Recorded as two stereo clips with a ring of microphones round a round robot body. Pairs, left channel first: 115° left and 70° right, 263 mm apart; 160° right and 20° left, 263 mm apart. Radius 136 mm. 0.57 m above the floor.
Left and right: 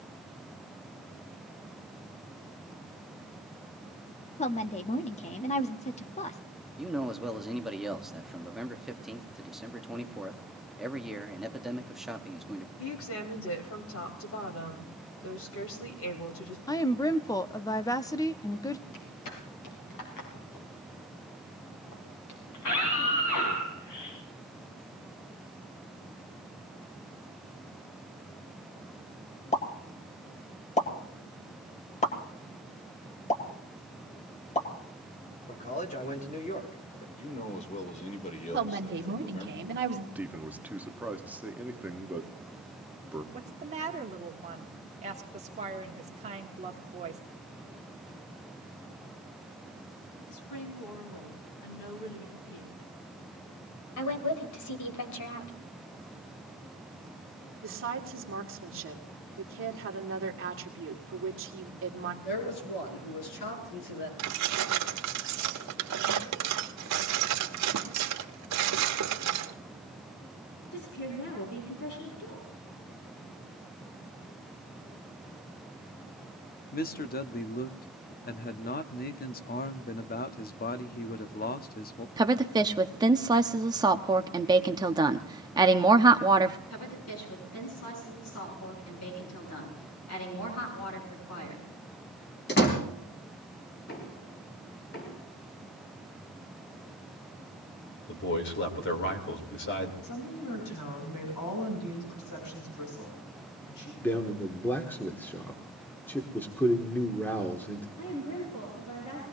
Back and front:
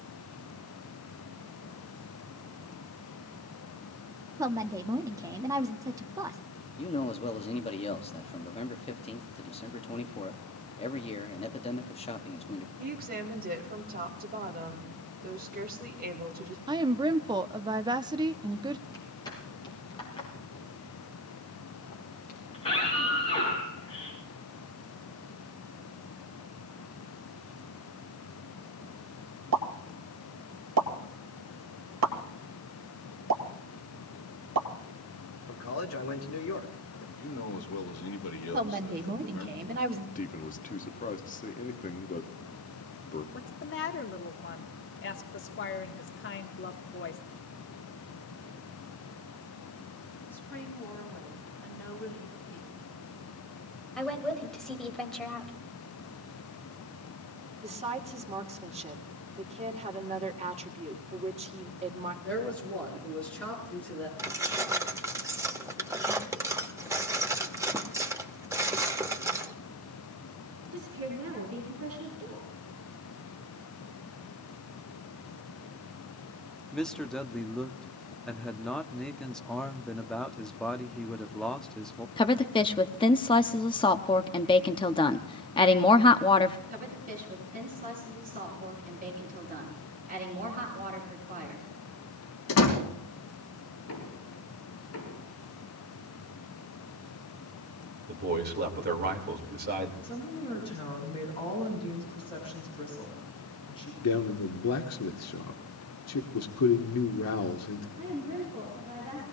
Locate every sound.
4.4 s a woman speaking: 85° left, 0.9 m
6.8 s a man speaking: 155° right, 1.1 m
12.8 s a woman speaking: 80° left, 3.5 m
16.7 s a woman speaking: 65° left, 0.6 m
18.9 s footsteps: 125° left, 6.5 m; by 22.4 s 145° left, 5.5 m
22.5 s a scream: 135° left, 6 m
29.5 s a pop: 50° left, 2.5 m
35.5 s a man speaking: 175° left, 3 m
37.2 s a man speaking: 175° left, 1.8 m
38.5 s a woman speaking: 25° right, 1.8 m
40.1 s a man speaking: 145° right, 1.1 m
43.3 s a woman speaking: 125° right, 1.1 m
50.3 s a woman speaking: 120° left, 4 m
54.0 s a woman speaking: 115° left, 3 m
57.6 s a woman speaking: 40° right, 1.9 m
62.2 s a man speaking: 115° left, 7 m
64.2 s keys jangling: 55° right, 1.3 m
70.7 s a woman speaking: 60° left, 6 m
76.7 s a man speaking: 115° left, 0.8 m
82.2 s a woman speaking: 120° right, 0.7 m
86.7 s a woman speaking: 85° left, 7.5 m
92.5 s a door slam: 165° left, 4 m
93.9 s knocking: 165° left, 7.5 m
98.1 s a man speaking: 70° left, 2.5 m
100.0 s a woman speaking: 130° left, 6 m
104.0 s a man speaking: 165° right, 1.3 m
108.0 s a woman speaking: 90° left, 7 m